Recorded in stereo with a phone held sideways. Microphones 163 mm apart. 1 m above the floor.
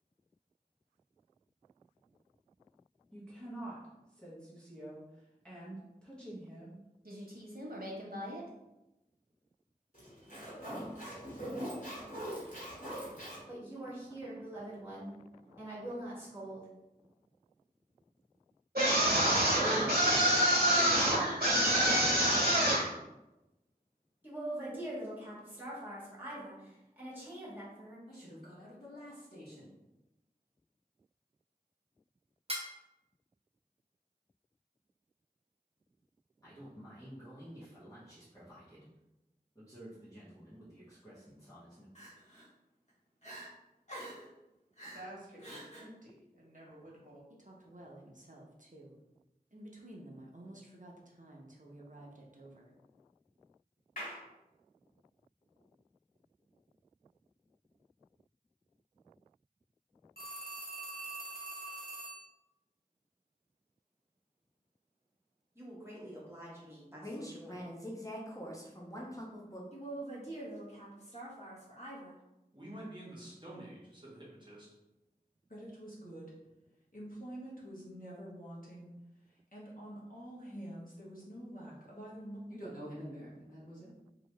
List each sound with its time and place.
3.1 s a woman speaking: 5° left (ahead or behind), 1.1 m
7.0 s a woman speaking: 70° right (ahead or behind), 0.8 m
9.9 s a zipper: 55° left (ahead or behind), 1.9 m
13.5 s a woman speaking: 15° right (ahead or behind), 1.4 m
18.8 s a scream: 65° right (ahead or behind), 1.1 m
24.2 s a woman speaking: 10° right (ahead or behind), 1.5 m
28.1 s a man speaking: 65° left (ahead or behind), 1.0 m
32.5 s dishes clattering: 35° right (ahead or behind), 0.6 m
36.4 s a man speaking: 20° left (ahead or behind), 1.0 m
42.0 s crying: 45° left (ahead or behind), 1.0 m
44.9 s a woman speaking: 55° right (ahead or behind), 1.1 m
47.3 s a woman speaking: 50° right (ahead or behind), 0.6 m
54.0 s a clap: 55° left (ahead or behind), 2.0 m
60.2 s a phone ringing: 75° left (ahead or behind), 0.9 m
65.5 s a woman speaking: 15° right (ahead or behind), 1.1 m
67.0 s a woman speaking: 20° left (ahead or behind), 0.5 m
69.7 s a woman speaking: 45° left (ahead or behind), 1.3 m
72.5 s a man speaking: 30° right (ahead or behind), 1.1 m
75.5 s a woman speaking: 60° left (ahead or behind), 1.0 m
82.5 s a man speaking: 55° left (ahead or behind), 1.5 m